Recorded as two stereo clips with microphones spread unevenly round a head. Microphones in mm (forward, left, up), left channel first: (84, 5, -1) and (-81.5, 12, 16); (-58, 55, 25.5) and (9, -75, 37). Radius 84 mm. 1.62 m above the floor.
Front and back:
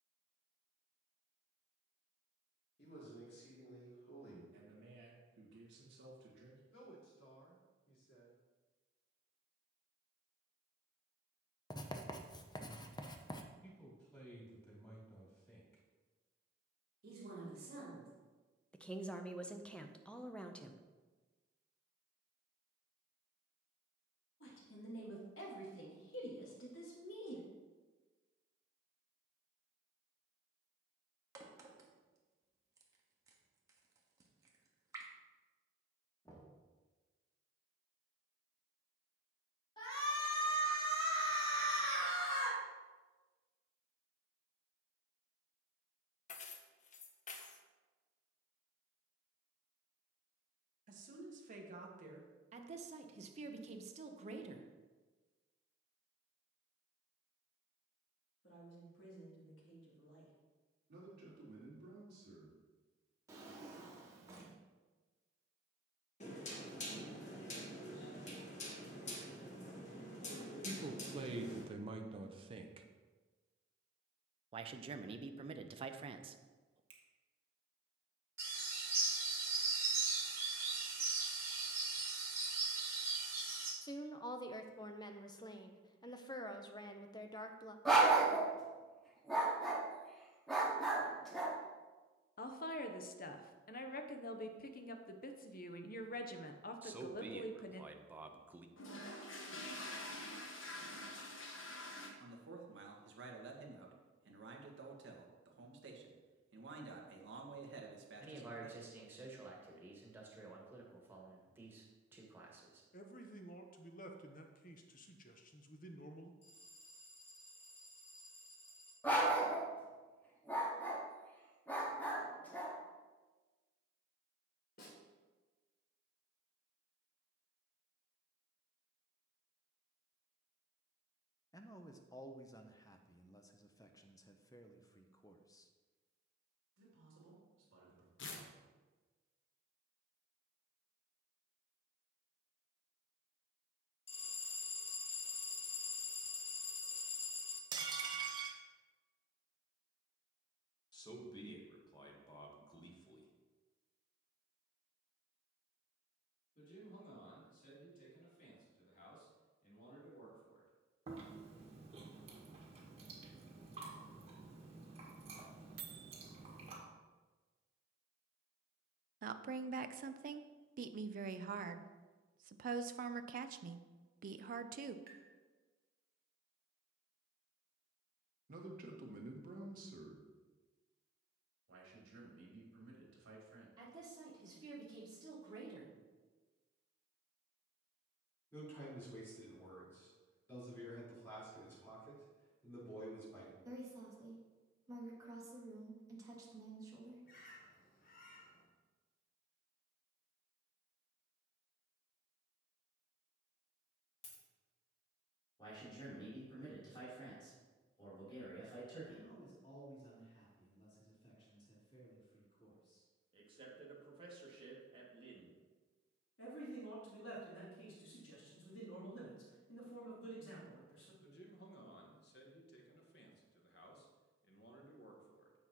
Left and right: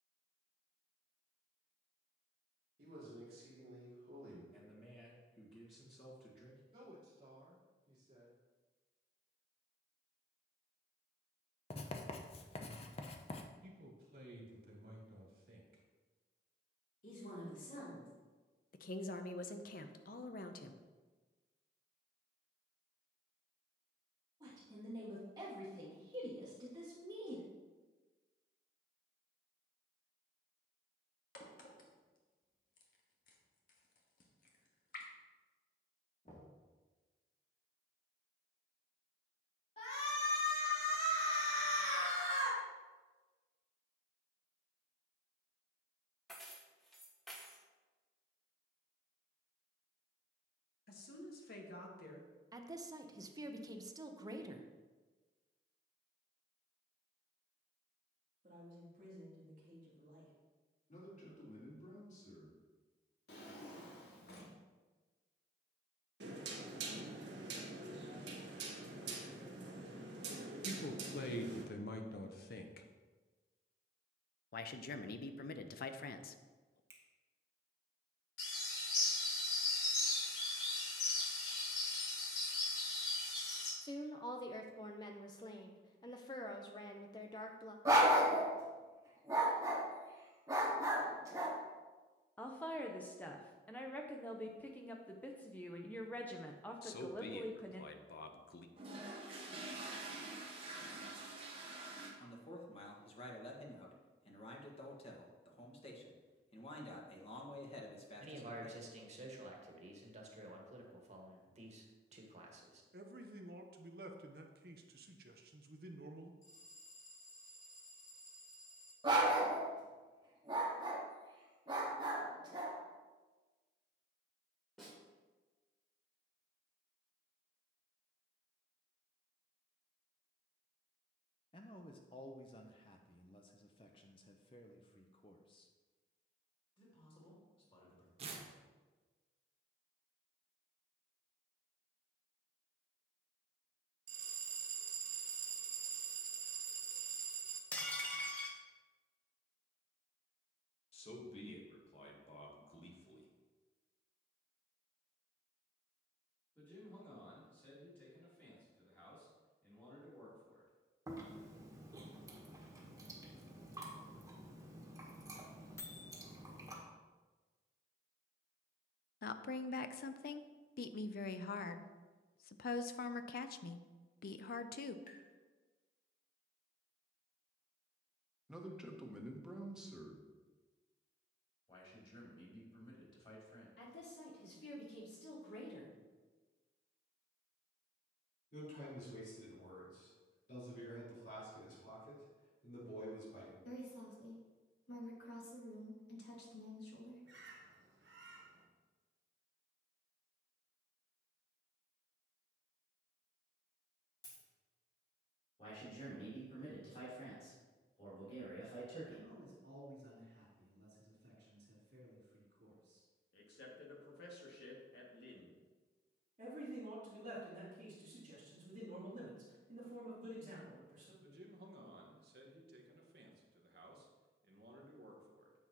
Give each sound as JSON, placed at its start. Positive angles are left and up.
{"t": 2.8, "sound": "a man speaking", "azimuth_deg": -30, "distance_m": 3.0}
{"t": 4.5, "sound": "a man speaking", "azimuth_deg": 170, "distance_m": 1.8}
{"t": 6.7, "sound": "a man speaking", "azimuth_deg": 0, "distance_m": 4.0}
{"t": 11.7, "sound": "writing", "azimuth_deg": 65, "distance_m": 0.6}
{"t": 13.6, "sound": "a man speaking", "azimuth_deg": -80, "distance_m": 2.5}
{"t": 17.0, "sound": "a woman speaking", "azimuth_deg": 145, "distance_m": 3.0}
{"t": 18.7, "sound": "a woman speaking", "azimuth_deg": 80, "distance_m": 0.7}
{"t": 24.4, "sound": "a woman speaking", "azimuth_deg": 5, "distance_m": 2.5}
{"t": 31.4, "sound": "a crack", "azimuth_deg": 120, "distance_m": 1.2}
{"t": 36.2, "sound": "knocking", "azimuth_deg": 65, "distance_m": 2.5}
{"t": 39.8, "sound": "a shout", "azimuth_deg": 60, "distance_m": 4.0}
{"t": 46.3, "sound": "keys jangling", "azimuth_deg": 25, "distance_m": 0.7}
{"t": 50.9, "sound": "a woman speaking", "azimuth_deg": 135, "distance_m": 1.5}
{"t": 52.5, "sound": "a woman speaking", "azimuth_deg": -130, "distance_m": 0.9}
{"t": 58.4, "sound": "a woman speaking", "azimuth_deg": -20, "distance_m": 3.0}
{"t": 60.9, "sound": "a man speaking", "azimuth_deg": 150, "distance_m": 4.0}
{"t": 63.3, "sound": "a drawer", "azimuth_deg": 110, "distance_m": 1.7}
{"t": 66.2, "sound": "knocking", "azimuth_deg": -55, "distance_m": 1.6}
{"t": 70.7, "sound": "a man speaking", "azimuth_deg": 125, "distance_m": 0.8}
{"t": 74.5, "sound": "a man speaking", "azimuth_deg": 120, "distance_m": 0.6}
{"t": 76.9, "sound": "a finger snap", "azimuth_deg": -130, "distance_m": 1.2}
{"t": 78.4, "sound": "a bird", "azimuth_deg": 105, "distance_m": 3.0}
{"t": 83.8, "sound": "a woman speaking", "azimuth_deg": 55, "distance_m": 0.6}
{"t": 87.8, "sound": "a dog barking", "azimuth_deg": -100, "distance_m": 1.2}
{"t": 92.4, "sound": "a woman speaking", "azimuth_deg": 35, "distance_m": 0.8}
{"t": 96.8, "sound": "a man speaking", "azimuth_deg": 95, "distance_m": 0.8}
{"t": 98.8, "sound": "a toilet flushing", "azimuth_deg": -10, "distance_m": 1.1}
{"t": 102.2, "sound": "a man speaking", "azimuth_deg": 170, "distance_m": 1.6}
{"t": 108.2, "sound": "a man speaking", "azimuth_deg": -105, "distance_m": 1.7}
{"t": 112.9, "sound": "a man speaking", "azimuth_deg": -45, "distance_m": 0.8}
{"t": 116.4, "sound": "a bell", "azimuth_deg": 50, "distance_m": 1.8}
{"t": 119.0, "sound": "a dog barking", "azimuth_deg": -85, "distance_m": 1.2}
{"t": 124.8, "sound": "a snare drum", "azimuth_deg": 25, "distance_m": 2.5}
{"t": 131.5, "sound": "a man speaking", "azimuth_deg": 65, "distance_m": 0.6}
{"t": 136.8, "sound": "a man speaking", "azimuth_deg": 170, "distance_m": 3.0}
{"t": 138.2, "sound": "tearing paper", "azimuth_deg": -10, "distance_m": 1.1}
{"t": 144.1, "sound": "a bell", "azimuth_deg": -55, "distance_m": 0.6}
{"t": 147.7, "sound": "dishes clattering", "azimuth_deg": -160, "distance_m": 0.7}
{"t": 150.9, "sound": "a man speaking", "azimuth_deg": 65, "distance_m": 1.4}
{"t": 156.6, "sound": "a man speaking", "azimuth_deg": 40, "distance_m": 3.0}
{"t": 161.1, "sound": "chewing", "azimuth_deg": -130, "distance_m": 1.6}
{"t": 165.8, "sound": "a microwave", "azimuth_deg": -170, "distance_m": 0.7}
{"t": 169.2, "sound": "a woman speaking", "azimuth_deg": 140, "distance_m": 0.6}
{"t": 175.1, "sound": "tapping", "azimuth_deg": 155, "distance_m": 1.3}
{"t": 178.5, "sound": "a man speaking", "azimuth_deg": -145, "distance_m": 1.3}
{"t": 181.7, "sound": "a man speaking", "azimuth_deg": 170, "distance_m": 3.5}
{"t": 183.8, "sound": "a woman speaking", "azimuth_deg": 115, "distance_m": 4.0}
{"t": 188.5, "sound": "a man speaking", "azimuth_deg": 75, "distance_m": 4.0}
{"t": 193.7, "sound": "a woman speaking", "azimuth_deg": 105, "distance_m": 2.0}
{"t": 197.2, "sound": "a bird", "azimuth_deg": -45, "distance_m": 1.1}
{"t": 204.2, "sound": "a dropped coin", "azimuth_deg": 45, "distance_m": 2.0}
{"t": 205.6, "sound": "a man speaking", "azimuth_deg": 60, "distance_m": 3.5}
{"t": 209.1, "sound": "a man speaking", "azimuth_deg": -65, "distance_m": 3.5}
{"t": 213.3, "sound": "a man speaking", "azimuth_deg": 115, "distance_m": 2.0}
{"t": 216.4, "sound": "a man speaking", "azimuth_deg": -10, "distance_m": 3.0}
{"t": 221.2, "sound": "a man speaking", "azimuth_deg": -35, "distance_m": 1.4}